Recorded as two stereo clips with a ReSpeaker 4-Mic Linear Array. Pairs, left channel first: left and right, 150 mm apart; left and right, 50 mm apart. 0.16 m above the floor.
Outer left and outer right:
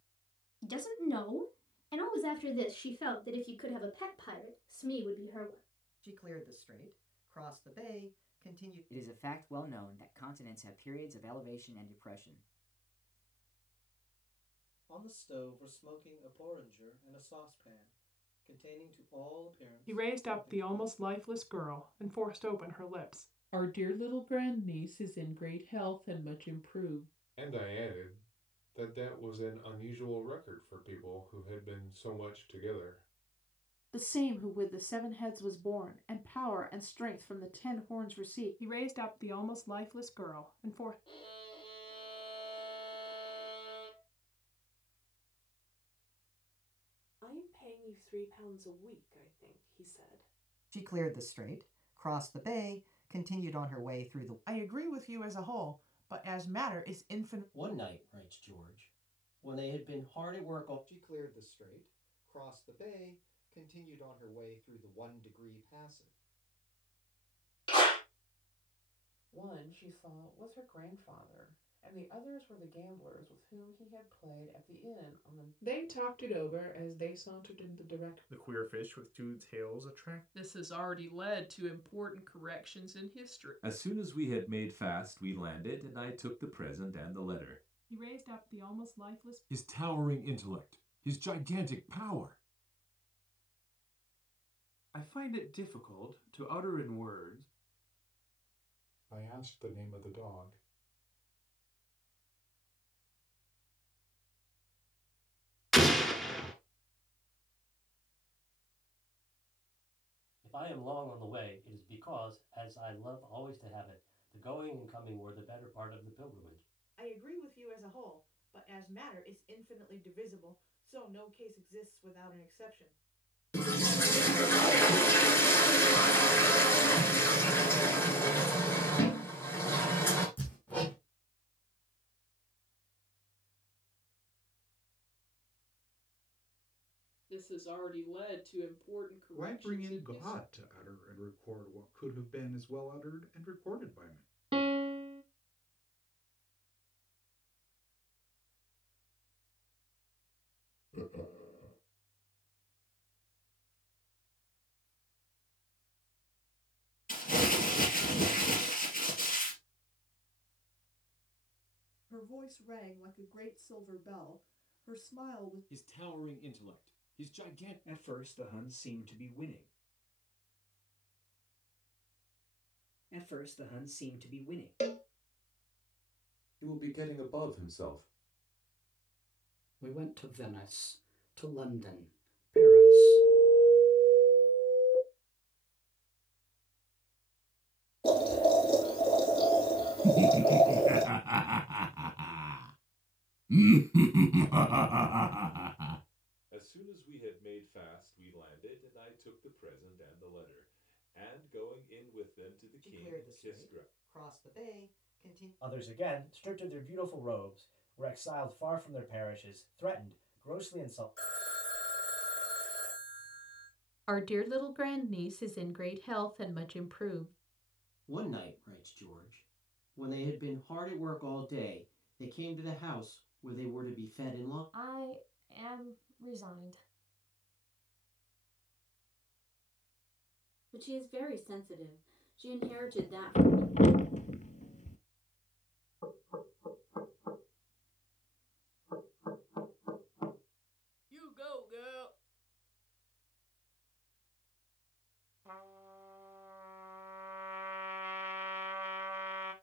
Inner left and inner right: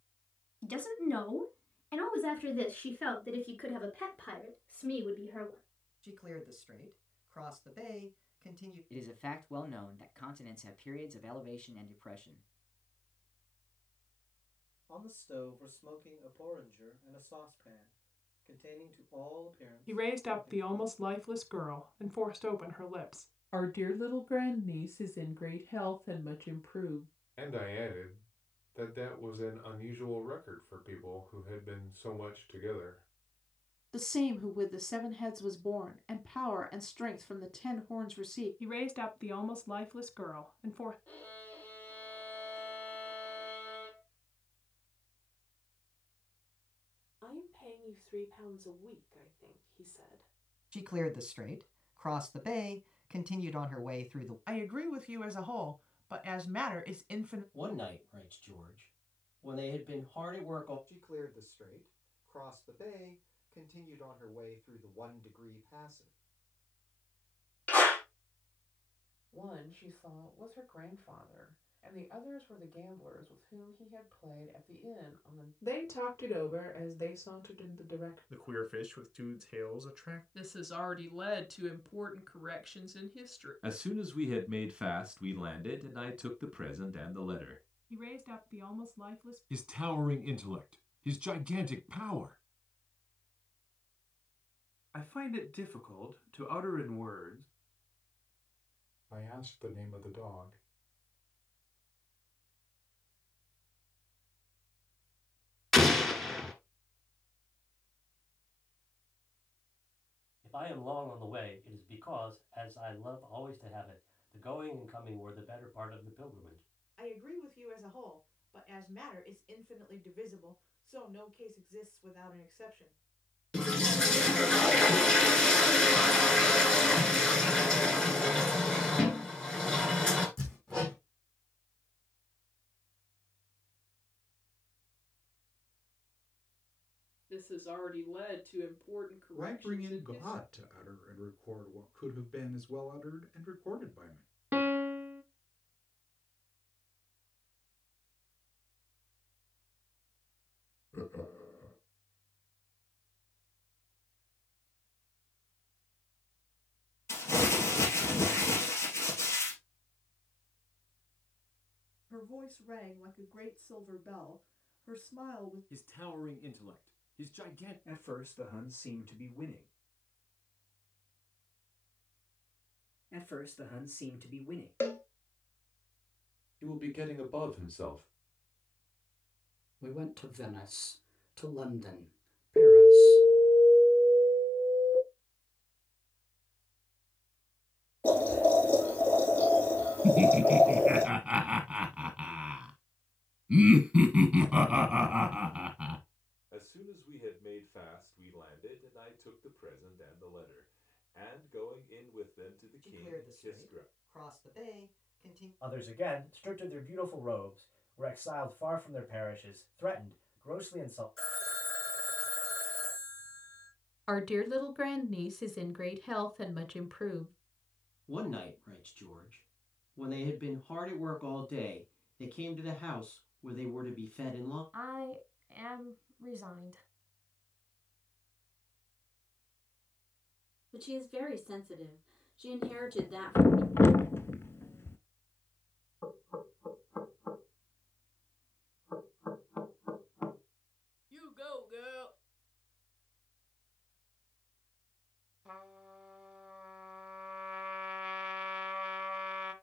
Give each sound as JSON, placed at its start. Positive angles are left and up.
{"t": 0.6, "sound": "a woman speaking", "side_deg": 30, "distance_m": 1.5}
{"t": 6.0, "sound": "a man speaking", "side_deg": -10, "distance_m": 2.0}
{"t": 8.9, "sound": "a man speaking", "side_deg": 20, "distance_m": 1.0}
{"t": 14.9, "sound": "a man speaking", "side_deg": 40, "distance_m": 4.5}
{"t": 19.9, "sound": "a woman speaking", "side_deg": -5, "distance_m": 1.2}
{"t": 23.5, "sound": "a woman speaking", "side_deg": 65, "distance_m": 2.5}
{"t": 27.4, "sound": "a man speaking", "side_deg": 45, "distance_m": 4.5}
{"t": 33.9, "sound": "a woman speaking", "side_deg": 10, "distance_m": 1.0}
{"t": 38.6, "sound": "a woman speaking", "side_deg": 25, "distance_m": 1.2}
{"t": 41.1, "sound": "a violin", "side_deg": 35, "distance_m": 1.3}
{"t": 47.2, "sound": "a woman speaking", "side_deg": 20, "distance_m": 5.0}
{"t": 50.7, "sound": "a man speaking", "side_deg": -20, "distance_m": 1.2}
{"t": 54.5, "sound": "a woman speaking", "side_deg": -20, "distance_m": 1.0}
{"t": 57.5, "sound": "a man speaking", "side_deg": 30, "distance_m": 6.0}
{"t": 60.9, "sound": "a man speaking", "side_deg": 55, "distance_m": 4.0}
{"t": 67.7, "sound": "a clap", "side_deg": 30, "distance_m": 4.5}
{"t": 69.3, "sound": "a woman speaking", "side_deg": 20, "distance_m": 6.0}
{"t": 75.6, "sound": "a woman speaking", "side_deg": 70, "distance_m": 4.0}
{"t": 78.3, "sound": "a man speaking", "side_deg": -10, "distance_m": 1.4}
{"t": 80.3, "sound": "a woman speaking", "side_deg": -5, "distance_m": 1.4}
{"t": 83.6, "sound": "a man speaking", "side_deg": -20, "distance_m": 1.6}
{"t": 87.9, "sound": "a woman speaking", "side_deg": -20, "distance_m": 1.5}
{"t": 89.5, "sound": "a man speaking", "side_deg": -20, "distance_m": 1.3}
{"t": 94.9, "sound": "a man speaking", "side_deg": 30, "distance_m": 1.5}
{"t": 99.1, "sound": "a man speaking", "side_deg": 20, "distance_m": 6.0}
{"t": 105.7, "sound": "an explosion", "side_deg": 0, "distance_m": 1.2}
{"t": 110.4, "sound": "a man speaking", "side_deg": 30, "distance_m": 6.0}
{"t": 117.0, "sound": "a woman speaking", "side_deg": 10, "distance_m": 4.0}
{"t": 123.5, "sound": "a toilet flushing", "side_deg": 15, "distance_m": 1.9}
{"t": 130.4, "sound": "hammering", "side_deg": 10, "distance_m": 4.0}
{"t": 137.3, "sound": "a woman speaking", "side_deg": 40, "distance_m": 3.0}
{"t": 139.3, "sound": "a man speaking", "side_deg": 10, "distance_m": 2.5}
{"t": 144.5, "sound": "a piano", "side_deg": -40, "distance_m": 0.6}
{"t": 150.9, "sound": "laughter", "side_deg": 50, "distance_m": 2.0}
{"t": 157.1, "sound": "crumpling", "side_deg": 70, "distance_m": 3.0}
{"t": 162.1, "sound": "a woman speaking", "side_deg": 25, "distance_m": 2.5}
{"t": 165.7, "sound": "a man speaking", "side_deg": 45, "distance_m": 1.5}
{"t": 167.8, "sound": "a man speaking", "side_deg": 45, "distance_m": 4.0}
{"t": 173.1, "sound": "a man speaking", "side_deg": 50, "distance_m": 3.0}
{"t": 174.8, "sound": "a cowbell", "side_deg": 50, "distance_m": 1.4}
{"t": 176.6, "sound": "a man speaking", "side_deg": 25, "distance_m": 3.5}
{"t": 179.8, "sound": "a man speaking", "side_deg": 10, "distance_m": 2.5}
{"t": 182.6, "sound": "an alarm", "side_deg": 25, "distance_m": 3.0}
{"t": 188.0, "sound": "boiling", "side_deg": 35, "distance_m": 4.5}
{"t": 190.0, "sound": "laughter", "side_deg": -20, "distance_m": 1.4}
{"t": 196.5, "sound": "a man speaking", "side_deg": 75, "distance_m": 4.0}
{"t": 202.8, "sound": "a man speaking", "side_deg": -5, "distance_m": 5.0}
{"t": 205.6, "sound": "a man speaking", "side_deg": 35, "distance_m": 5.5}
{"t": 211.2, "sound": "a phone ringing", "side_deg": 5, "distance_m": 4.5}
{"t": 214.1, "sound": "a woman speaking", "side_deg": 5, "distance_m": 1.4}
{"t": 218.1, "sound": "a man speaking", "side_deg": 25, "distance_m": 1.7}
{"t": 224.7, "sound": "a woman speaking", "side_deg": -25, "distance_m": 1.1}
{"t": 230.7, "sound": "a woman speaking", "side_deg": -10, "distance_m": 5.0}
{"t": 232.6, "sound": "a thud", "side_deg": 55, "distance_m": 0.6}
{"t": 236.0, "sound": "knocking", "side_deg": 30, "distance_m": 0.9}
{"t": 241.1, "sound": "a child speaking", "side_deg": -5, "distance_m": 1.1}
{"t": 245.4, "sound": "a trumpet", "side_deg": -15, "distance_m": 0.9}